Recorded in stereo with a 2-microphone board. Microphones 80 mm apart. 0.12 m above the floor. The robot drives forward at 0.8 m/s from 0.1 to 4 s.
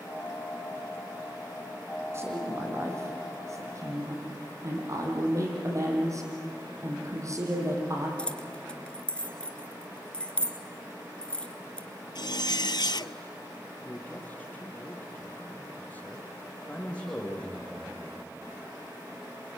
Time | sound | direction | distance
2.1 | a woman speaking | 35° right (ahead or behind) | 6.5 m
8.2 | keys jangling | 15° left (ahead or behind) | 1.2 m
12.2 | a zipper | 70° left (ahead or behind) | 0.5 m
13.8 | a man speaking | 20° left (ahead or behind) | 3 m
16.7 | a man speaking | 15° left (ahead or behind) | 6 m